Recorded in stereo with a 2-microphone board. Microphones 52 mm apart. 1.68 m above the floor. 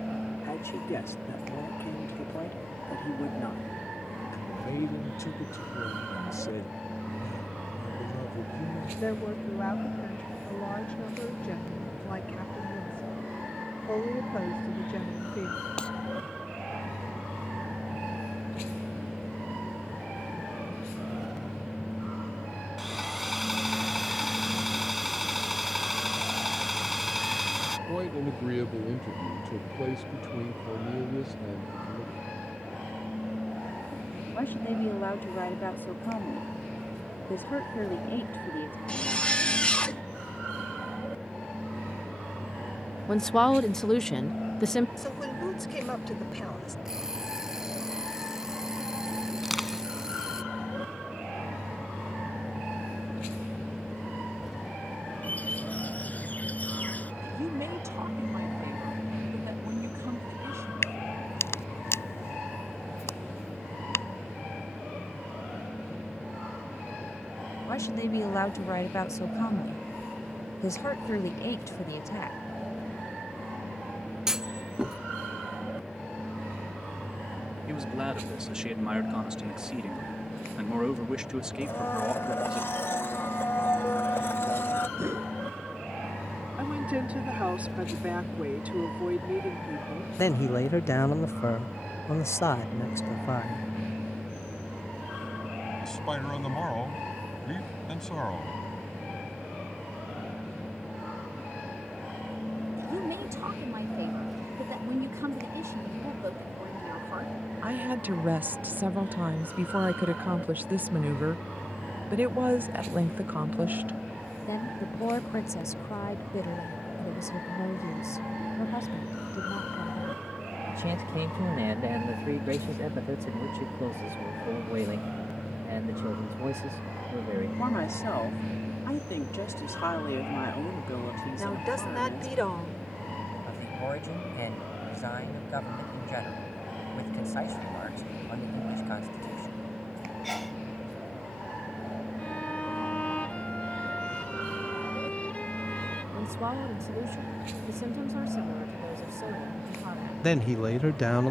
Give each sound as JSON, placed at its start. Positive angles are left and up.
{"t": 0.4, "sound": "a man speaking", "side_deg": 65}
{"t": 4.3, "sound": "a man speaking", "side_deg": 80}
{"t": 9.0, "sound": "a woman speaking", "side_deg": 30}
{"t": 15.8, "sound": "breaking glass", "side_deg": 20}
{"t": 22.8, "sound": "sawing", "side_deg": -5}
{"t": 27.9, "sound": "a man speaking", "side_deg": -5}
{"t": 34.3, "sound": "a woman speaking", "side_deg": 45}
{"t": 38.9, "sound": "a zipper", "side_deg": 25}
{"t": 43.1, "sound": "a woman speaking", "side_deg": 10}
{"t": 45.0, "sound": "a woman speaking", "side_deg": 5}
{"t": 46.9, "sound": "an alarm clock", "side_deg": -10}
{"t": 49.4, "sound": "crushing", "side_deg": 0}
{"t": 55.2, "sound": "a bird", "side_deg": 30}
{"t": 57.2, "sound": "a woman speaking", "side_deg": -75}
{"t": 60.8, "sound": "a crack", "side_deg": 60}
{"t": 67.7, "sound": "a woman speaking", "side_deg": 90}
{"t": 74.3, "sound": "a clunk", "side_deg": -10}
{"t": 77.7, "sound": "a man speaking", "side_deg": -15}
{"t": 81.6, "sound": "a blender", "side_deg": 50}
{"t": 85.0, "sound": "a whoosh", "side_deg": -65}
{"t": 86.6, "sound": "a woman speaking", "side_deg": -30}
{"t": 90.2, "sound": "a man speaking", "side_deg": 60}
{"t": 95.8, "sound": "a man speaking", "side_deg": 10}
{"t": 102.8, "sound": "a woman speaking", "side_deg": -80}
{"t": 107.6, "sound": "a woman speaking", "side_deg": -40}
{"t": 114.5, "sound": "a woman speaking", "side_deg": 65}
{"t": 120.7, "sound": "a man speaking", "side_deg": -75}
{"t": 127.6, "sound": "a woman speaking", "side_deg": 70}
{"t": 131.4, "sound": "a woman speaking", "side_deg": 10}
{"t": 133.5, "sound": "a man speaking", "side_deg": 65}
{"t": 140.2, "sound": "a sneeze", "side_deg": 0}
{"t": 142.2, "sound": "a violin", "side_deg": 30}
{"t": 146.1, "sound": "a woman speaking", "side_deg": -70}
{"t": 150.2, "sound": "a man speaking", "side_deg": 10}